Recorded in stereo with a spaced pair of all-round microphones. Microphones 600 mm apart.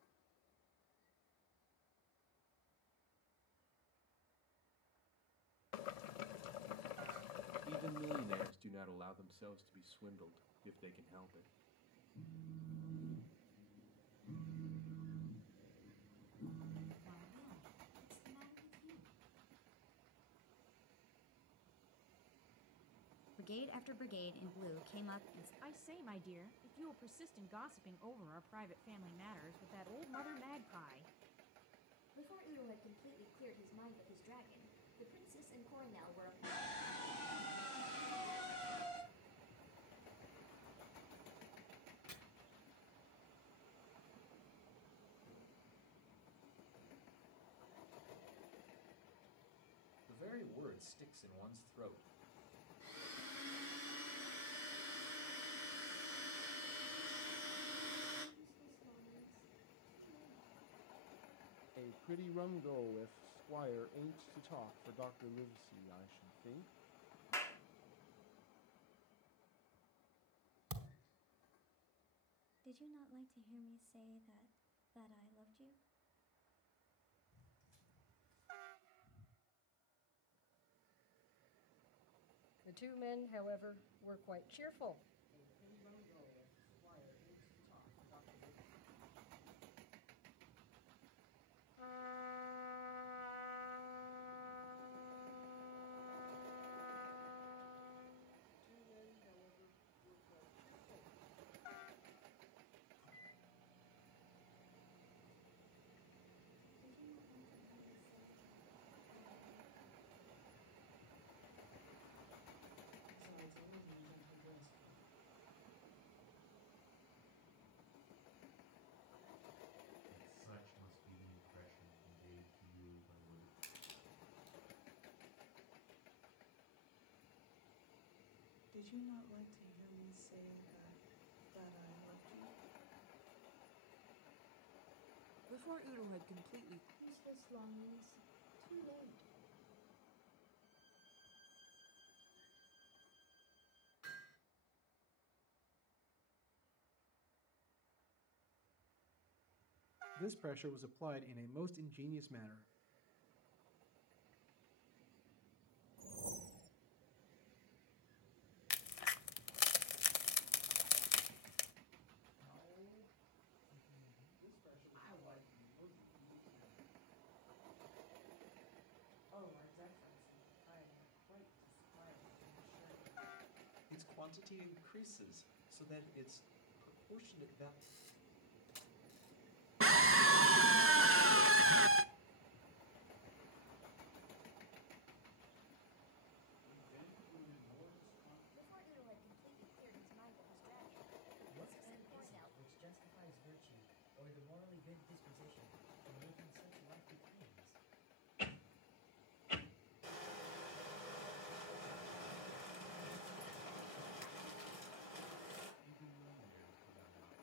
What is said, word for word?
Even millionaires do not allow themselves to be swindled if they can help it. Brigade after brigade in blue came up and said, I say, my dear, if you will persist in gossiping over our private family matters with that old Mother Magpie. Before Udo had completely cleared his mind of his dragon, the princess and Coronel were The very word sticks in one's throat. A pretty rum go if Squire ain't to talk for Doctor Livesey, I should think. Did you not like to hear me say that that I loved you? The two men, however, were quite cheerful. A pretty rum go if Squire ain't to talk for Doctor Livesey. Such must be the impression conveyed to you by words. Did you not like to hear me say that, that I loved you? Before Udo had completely... Useless longings, too late. This pressure was applied in a most ingenious manner. Its quantity increases so that its proportionate value. Justifies virtue or the morally good disposition in making such lofty claims.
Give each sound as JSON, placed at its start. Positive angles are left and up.
{"t": 5.7, "sound": "boiling", "side_deg": 85, "distance_m": 0.5}
{"t": 7.7, "sound": "a man speaking", "side_deg": -10, "distance_m": 1.5}
{"t": 12.2, "sound": "a phone buzzing", "side_deg": 25, "distance_m": 1.5}
{"t": 17.0, "sound": "a woman speaking", "side_deg": 30, "distance_m": 4.5}
{"t": 23.4, "sound": "a woman speaking", "side_deg": 25, "distance_m": 0.7}
{"t": 25.6, "sound": "a woman speaking", "side_deg": 0, "distance_m": 0.5}
{"t": 32.1, "sound": "a woman speaking", "side_deg": 40, "distance_m": 2.0}
{"t": 36.4, "sound": "a scream", "side_deg": 60, "distance_m": 7.0}
{"t": 42.1, "sound": "chopping", "side_deg": 70, "distance_m": 3.0}
{"t": 45.2, "sound": "tapping", "side_deg": 85, "distance_m": 9.0}
{"t": 50.1, "sound": "a man speaking", "side_deg": 70, "distance_m": 2.0}
{"t": 52.8, "sound": "a blender", "side_deg": 75, "distance_m": 6.5}
{"t": 58.4, "sound": "a woman speaking", "side_deg": 70, "distance_m": 6.5}
{"t": 61.8, "sound": "a man speaking", "side_deg": 65, "distance_m": 0.5}
{"t": 67.3, "sound": "a clap", "side_deg": 5, "distance_m": 1.6}
{"t": 70.7, "sound": "a thud", "side_deg": -30, "distance_m": 1.7}
{"t": 72.6, "sound": "a woman speaking", "side_deg": 0, "distance_m": 1.7}
{"t": 77.3, "sound": "footsteps", "side_deg": 45, "distance_m": 3.5}
{"t": 82.7, "sound": "a woman speaking", "side_deg": 60, "distance_m": 0.7}
{"t": 85.3, "sound": "a man speaking", "side_deg": 85, "distance_m": 7.0}
{"t": 91.8, "sound": "a trumpet", "side_deg": 55, "distance_m": 1.1}
{"t": 98.5, "sound": "a woman speaking", "side_deg": 10, "distance_m": 2.5}
{"t": 103.0, "sound": "a microwave", "side_deg": 65, "distance_m": 6.5}
{"t": 106.8, "sound": "a woman speaking", "side_deg": 80, "distance_m": 7.5}
{"t": 113.1, "sound": "a woman speaking", "side_deg": 85, "distance_m": 4.0}
{"t": 120.1, "sound": "a man speaking", "side_deg": 30, "distance_m": 4.0}
{"t": 123.6, "sound": "crushing", "side_deg": 45, "distance_m": 5.0}
{"t": 128.7, "sound": "a woman speaking", "side_deg": 80, "distance_m": 2.0}
{"t": 135.5, "sound": "a woman speaking", "side_deg": -30, "distance_m": 0.5}
{"t": 137.0, "sound": "a woman speaking", "side_deg": -60, "distance_m": 1.3}
{"t": 140.6, "sound": "a violin", "side_deg": 65, "distance_m": 5.5}
{"t": 144.0, "sound": "hammering", "side_deg": 70, "distance_m": 8.0}
{"t": 150.2, "sound": "a man speaking", "side_deg": -5, "distance_m": 1.1}
{"t": 156.0, "sound": "a whoosh", "side_deg": -60, "distance_m": 1.1}
{"t": 158.7, "sound": "a crack", "side_deg": 70, "distance_m": 0.7}
{"t": 162.4, "sound": "a woman speaking", "side_deg": 90, "distance_m": 7.5}
{"t": 164.4, "sound": "a man speaking", "side_deg": 75, "distance_m": 3.0}
{"t": 169.3, "sound": "a woman speaking", "side_deg": 45, "distance_m": 4.5}
{"t": 173.9, "sound": "a man speaking", "side_deg": 65, "distance_m": 2.5}
{"t": 177.8, "sound": "a camera shutter", "side_deg": 85, "distance_m": 5.5}
{"t": 179.8, "sound": "a scream", "side_deg": -20, "distance_m": 0.7}
{"t": 186.7, "sound": "a man speaking", "side_deg": 70, "distance_m": 2.5}
{"t": 188.6, "sound": "a woman speaking", "side_deg": 55, "distance_m": 2.0}
{"t": 191.5, "sound": "a man speaking", "side_deg": 80, "distance_m": 7.0}
{"t": 198.4, "sound": "a whoosh", "side_deg": 60, "distance_m": 1.5}
{"t": 200.0, "sound": "crushing", "side_deg": 70, "distance_m": 4.5}
{"t": 205.8, "sound": "a man speaking", "side_deg": 25, "distance_m": 3.0}